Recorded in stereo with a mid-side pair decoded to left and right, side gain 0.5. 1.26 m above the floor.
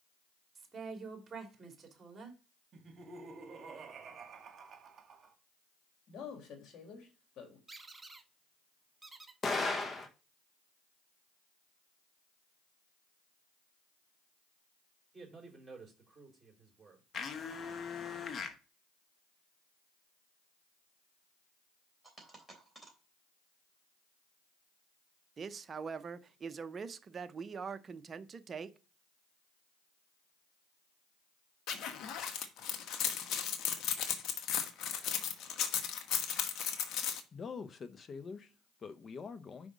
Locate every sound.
0.6 s a woman speaking: 30° right, 2.5 m
2.7 s laughter: 45° right, 2 m
6.1 s a man speaking: 55° left, 3 m
7.7 s a squeak: 20° right, 0.8 m
9.4 s an explosion: 30° left, 1.2 m
15.1 s a man speaking: 25° right, 4 m
17.1 s a blender: 40° left, 1.0 m
22.0 s a dropped coin: 5° right, 3 m
25.4 s a man speaking: 40° right, 0.7 m
31.7 s a zipper: 65° left, 1.1 m
37.3 s a man speaking: 35° left, 0.8 m